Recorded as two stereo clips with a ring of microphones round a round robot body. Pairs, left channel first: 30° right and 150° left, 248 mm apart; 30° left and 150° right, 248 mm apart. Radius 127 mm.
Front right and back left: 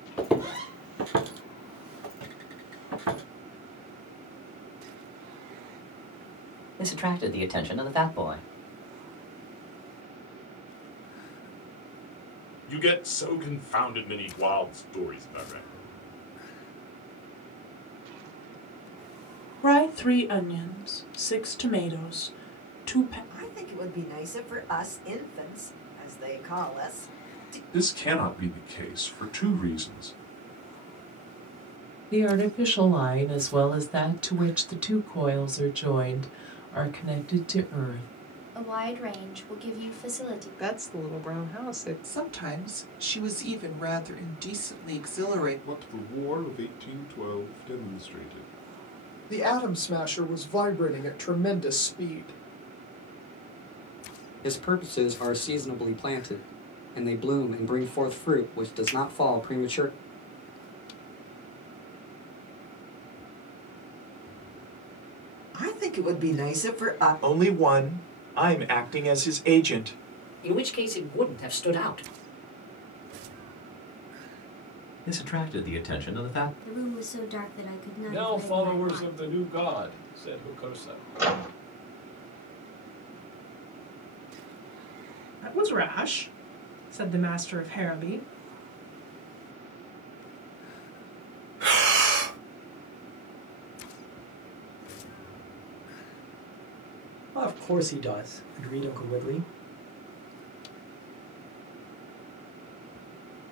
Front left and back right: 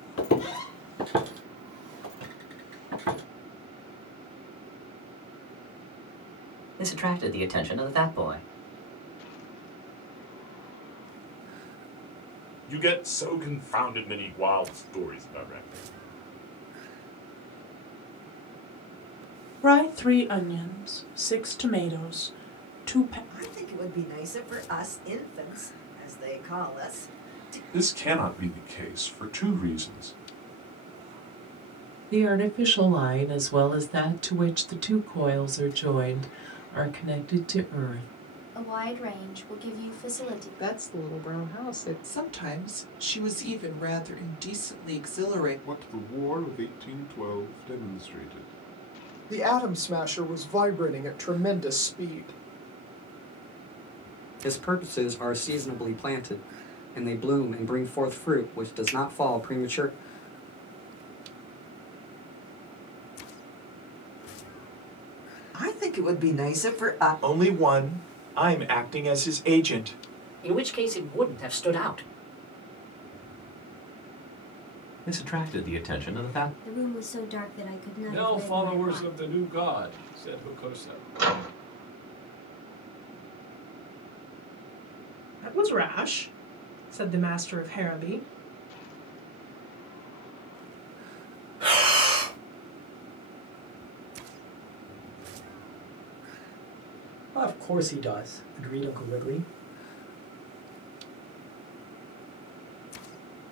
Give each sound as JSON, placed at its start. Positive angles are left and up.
{"t": 0.2, "sound": "footsteps", "azimuth_deg": 55, "distance_m": 0.5}
{"t": 6.8, "sound": "a man speaking", "azimuth_deg": -140, "distance_m": 1.8}
{"t": 12.7, "sound": "a man speaking", "azimuth_deg": -45, "distance_m": 1.1}
{"t": 19.6, "sound": "a woman speaking", "azimuth_deg": -45, "distance_m": 1.0}
{"t": 23.3, "sound": "a woman speaking", "azimuth_deg": -160, "distance_m": 2.0}
{"t": 27.7, "sound": "a man speaking", "azimuth_deg": -80, "distance_m": 1.6}
{"t": 32.1, "sound": "a woman speaking", "azimuth_deg": -125, "distance_m": 1.7}
{"t": 38.5, "sound": "a woman speaking", "azimuth_deg": 65, "distance_m": 1.3}
{"t": 40.6, "sound": "a woman speaking", "azimuth_deg": 65, "distance_m": 0.8}
{"t": 42.0, "sound": "a woman speaking", "azimuth_deg": 180, "distance_m": 1.8}
{"t": 45.6, "sound": "a man speaking", "azimuth_deg": -50, "distance_m": 1.4}
{"t": 49.3, "sound": "a woman speaking", "azimuth_deg": -85, "distance_m": 1.3}
{"t": 54.4, "sound": "a man speaking", "azimuth_deg": -35, "distance_m": 0.8}
{"t": 58.9, "sound": "a finger snap", "azimuth_deg": -105, "distance_m": 1.0}
{"t": 65.5, "sound": "a woman speaking", "azimuth_deg": 140, "distance_m": 1.2}
{"t": 67.2, "sound": "a man speaking", "azimuth_deg": -170, "distance_m": 1.5}
{"t": 70.4, "sound": "a man speaking", "azimuth_deg": -55, "distance_m": 1.2}
{"t": 75.1, "sound": "a man speaking", "azimuth_deg": -55, "distance_m": 1.4}
{"t": 76.7, "sound": "a woman speaking", "azimuth_deg": -25, "distance_m": 0.9}
{"t": 78.1, "sound": "a man speaking", "azimuth_deg": -155, "distance_m": 1.5}
{"t": 81.2, "sound": "a microwave", "azimuth_deg": -130, "distance_m": 1.6}
{"t": 85.4, "sound": "a woman speaking", "azimuth_deg": 170, "distance_m": 1.3}
{"t": 91.6, "sound": "breathing", "azimuth_deg": 150, "distance_m": 0.9}
{"t": 97.3, "sound": "a man speaking", "azimuth_deg": -175, "distance_m": 2.0}